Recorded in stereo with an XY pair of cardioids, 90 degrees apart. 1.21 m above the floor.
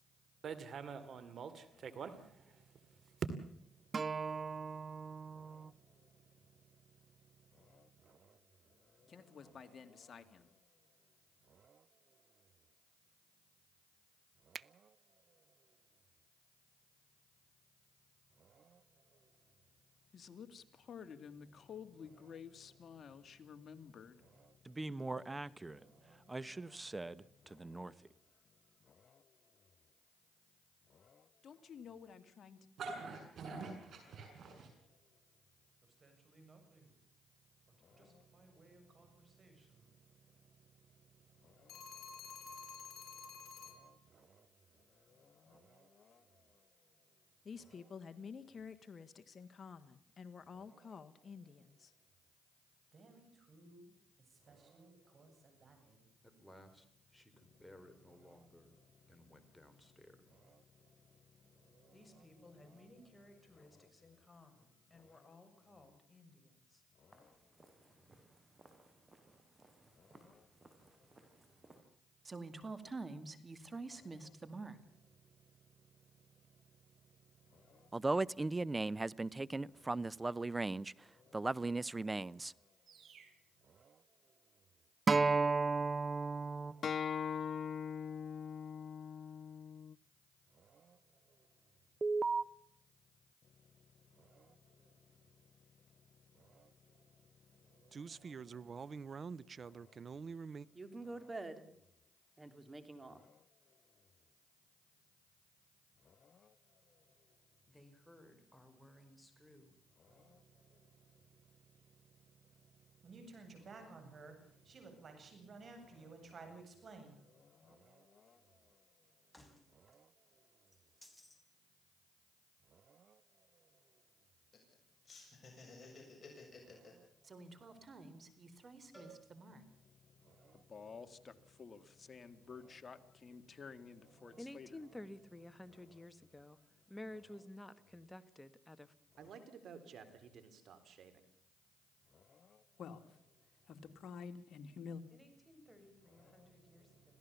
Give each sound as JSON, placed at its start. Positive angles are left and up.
{"t": 0.4, "sound": "hammering", "azimuth_deg": -60, "distance_m": 2.5}
{"t": 3.9, "sound": "a guitar", "azimuth_deg": -40, "distance_m": 0.9}
{"t": 9.1, "sound": "a man speaking", "azimuth_deg": 45, "distance_m": 2.5}
{"t": 14.6, "sound": "a finger snap", "azimuth_deg": -50, "distance_m": 0.5}
{"t": 20.1, "sound": "a woman speaking", "azimuth_deg": 50, "distance_m": 2.5}
{"t": 24.6, "sound": "a man speaking", "azimuth_deg": -20, "distance_m": 1.0}
{"t": 31.4, "sound": "a woman speaking", "azimuth_deg": 55, "distance_m": 2.5}
{"t": 32.8, "sound": "a dog barking", "azimuth_deg": -65, "distance_m": 7.0}
{"t": 35.8, "sound": "a man speaking", "azimuth_deg": -35, "distance_m": 8.0}
{"t": 41.7, "sound": "a phone ringing", "azimuth_deg": 60, "distance_m": 5.0}
{"t": 47.5, "sound": "a woman speaking", "azimuth_deg": 40, "distance_m": 1.5}
{"t": 52.9, "sound": "a man speaking", "azimuth_deg": -45, "distance_m": 9.0}
{"t": 56.2, "sound": "a man speaking", "azimuth_deg": 5, "distance_m": 4.5}
{"t": 61.9, "sound": "a woman speaking", "azimuth_deg": 10, "distance_m": 7.0}
{"t": 67.1, "sound": "footsteps", "azimuth_deg": -25, "distance_m": 5.5}
{"t": 72.2, "sound": "a woman speaking", "azimuth_deg": -25, "distance_m": 2.5}
{"t": 77.9, "sound": "a man speaking", "azimuth_deg": -20, "distance_m": 0.6}
{"t": 82.9, "sound": "a bird", "azimuth_deg": -60, "distance_m": 3.0}
{"t": 85.1, "sound": "a guitar", "azimuth_deg": -35, "distance_m": 1.1}
{"t": 86.8, "sound": "a guitar", "azimuth_deg": 50, "distance_m": 0.5}
{"t": 92.0, "sound": "an alarm", "azimuth_deg": -30, "distance_m": 0.7}
{"t": 97.9, "sound": "a man speaking", "azimuth_deg": -45, "distance_m": 0.8}
{"t": 100.8, "sound": "a woman speaking", "azimuth_deg": -25, "distance_m": 3.0}
{"t": 107.7, "sound": "a woman speaking", "azimuth_deg": 0, "distance_m": 4.5}
{"t": 113.0, "sound": "a man speaking", "azimuth_deg": -50, "distance_m": 8.5}
{"t": 119.3, "sound": "keys jangling", "azimuth_deg": 0, "distance_m": 5.0}
{"t": 124.5, "sound": "laughter", "azimuth_deg": 35, "distance_m": 7.0}
{"t": 127.2, "sound": "a woman speaking", "azimuth_deg": -40, "distance_m": 4.0}
{"t": 128.9, "sound": "a cowbell", "azimuth_deg": -15, "distance_m": 9.0}
{"t": 130.5, "sound": "a man speaking", "azimuth_deg": 35, "distance_m": 2.0}
{"t": 134.4, "sound": "a woman speaking", "azimuth_deg": 10, "distance_m": 1.6}
{"t": 139.2, "sound": "a man speaking", "azimuth_deg": -70, "distance_m": 4.0}
{"t": 142.8, "sound": "a man speaking", "azimuth_deg": 70, "distance_m": 2.5}
{"t": 145.1, "sound": "a woman speaking", "azimuth_deg": -10, "distance_m": 7.0}